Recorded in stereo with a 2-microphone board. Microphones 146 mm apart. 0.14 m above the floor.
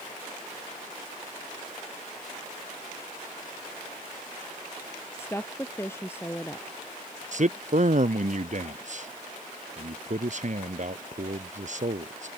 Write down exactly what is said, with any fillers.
Stuff the fish and sew it up. Sit firm when you dance. And he put his hand out toward the soles.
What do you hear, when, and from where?
5.2 s a woman speaking: 15° left (ahead or behind)
7.3 s a man speaking: 55° right (ahead or behind)